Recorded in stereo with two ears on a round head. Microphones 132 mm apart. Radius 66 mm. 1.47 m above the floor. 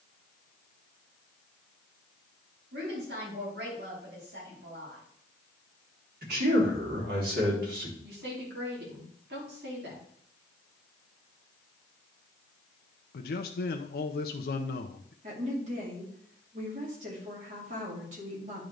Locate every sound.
2.7 s a woman speaking: 75° right (ahead or behind), 3.5 m
6.2 s a man speaking: 65° right (ahead or behind), 3.5 m
8.0 s a woman speaking: 70° right (ahead or behind), 3 m
13.1 s a man speaking: 70° left (ahead or behind), 0.6 m
15.2 s a woman speaking: 50° right (ahead or behind), 2.5 m